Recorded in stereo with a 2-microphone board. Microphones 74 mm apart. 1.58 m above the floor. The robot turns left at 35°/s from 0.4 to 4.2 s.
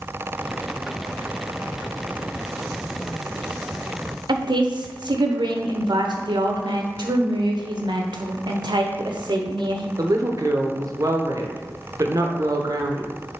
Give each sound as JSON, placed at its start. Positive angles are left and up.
{"t": 4.3, "sound": "a woman speaking", "side_deg": -75, "distance_m": 0.7}
{"t": 10.0, "sound": "a woman speaking", "side_deg": -50, "distance_m": 0.7}